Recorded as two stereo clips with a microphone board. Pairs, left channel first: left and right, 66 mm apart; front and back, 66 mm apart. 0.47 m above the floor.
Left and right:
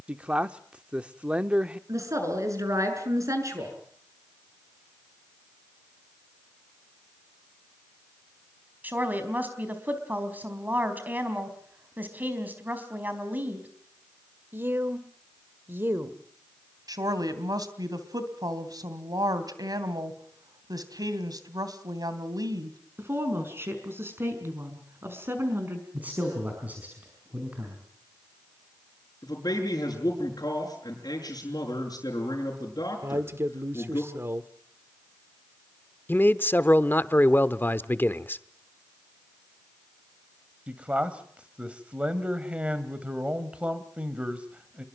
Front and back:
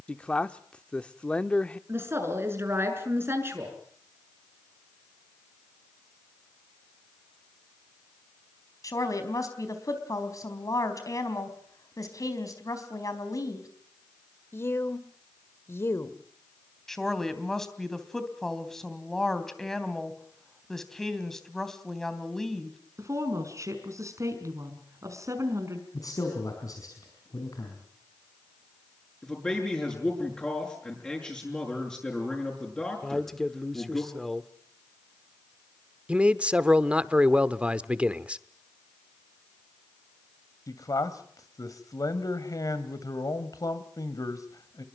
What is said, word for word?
She clasped the slender hand. The subtle is derived from the sensual. Surely it must be the footfall of some large animal, this cadenced rustling on the leaves. You, you. Surely it must be the footfall of some large animal, this cadenced rustling on the leaves. The foremost ship was a stately one, of seven hundred... But still the luck resisted, wouldn't come. If a baby has whooping cough, an anxious mother, instead of ringing up the doctor... Try to get loose yourself. He made several not very well-devised beginnings. She clasped the slender hand with her own plump fingers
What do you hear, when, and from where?
0.1 s a man speaking: 45° right, 0.9 m
1.9 s a woman speaking: 130° right, 6 m
8.8 s a woman speaking: 30° right, 4.5 m
14.5 s a woman speaking: 40° right, 1.8 m
16.9 s a woman speaking: 85° right, 3 m
23.0 s a woman speaking: 145° right, 5.5 m
25.9 s a man speaking: 25° right, 5 m
29.2 s a man speaking: 70° left, 6.5 m
33.0 s a man speaking: 85° right, 1.3 m
36.1 s a man speaking: 120° left, 0.9 m
40.7 s a man speaking: 20° right, 2.5 m